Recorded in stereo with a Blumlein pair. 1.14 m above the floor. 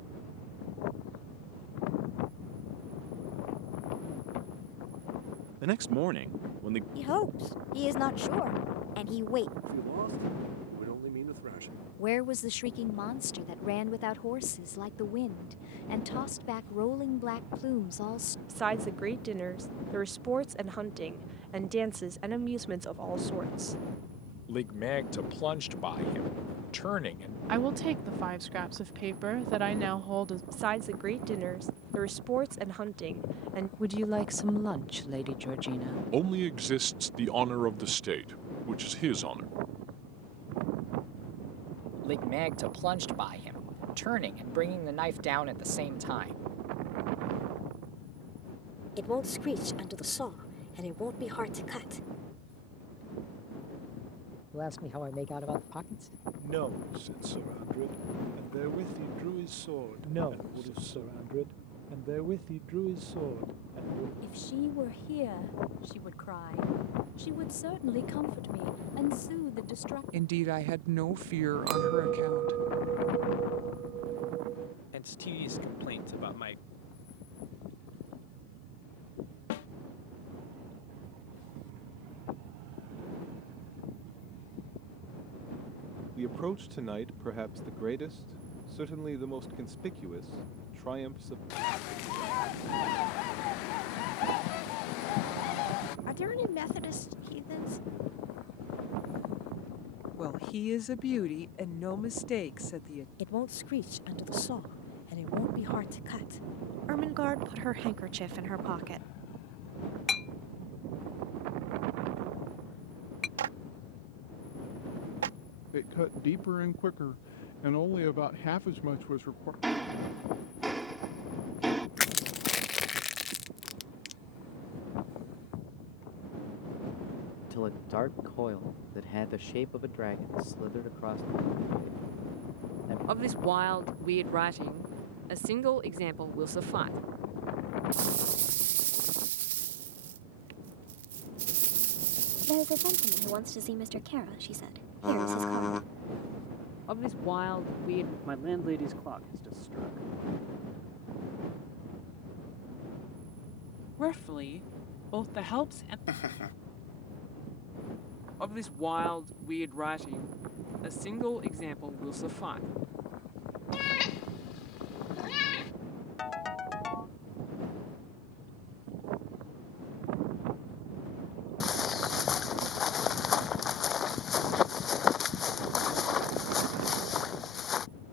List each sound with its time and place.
5.6 s a man speaking: 45° right
7.0 s a woman speaking: 40° left
9.6 s a man speaking: 70° right
12.0 s a woman speaking: 50° left
18.5 s a woman speaking: 20° right
24.5 s a man speaking: 30° left
27.5 s a woman speaking: 35° right
30.5 s a woman speaking: 35° right
33.8 s a woman speaking: 5° right
36.1 s a man speaking: 30° right
42.0 s a man speaking: 45° right
49.0 s a woman speaking: 10° left
54.5 s a man speaking: 5° left
56.4 s a man speaking: 50° right
60.0 s a man speaking: 35° right
64.2 s a woman speaking: 55° left
70.1 s a woman speaking: 50° right
71.7 s a clink: 35° right
74.9 s a man speaking: 65° left
79.5 s a snare drum: 55° left
86.2 s a man speaking: 20° right
91.5 s a bird: 45° left
96.1 s a woman speaking: 60° left
100.2 s a woman speaking: 30° left
103.2 s a woman speaking: 55° left
106.9 s a woman speaking: 40° right
110.1 s a clink: 15° left
113.4 s a clap: 60° right
115.7 s a man speaking: 60° left
119.6 s ticking: 5° right
122.0 s crushing: 15° left
127.4 s a man speaking: 50° left
133.1 s a woman speaking: 55° right
137.9 s a rattle: 55° right
142.5 s a woman speaking: 50° right
145.0 s typing on a keyboard: 15° left
146.9 s a woman speaking: 45° left
148.2 s a man speaking: 20° right
154.0 s a woman speaking: 35° left
156.1 s laughter: 65° left
158.4 s a woman speaking: straight ahead
163.7 s a cat meowing: 40° left
166.2 s a ringtone: 20° left
171.6 s footsteps: 25° left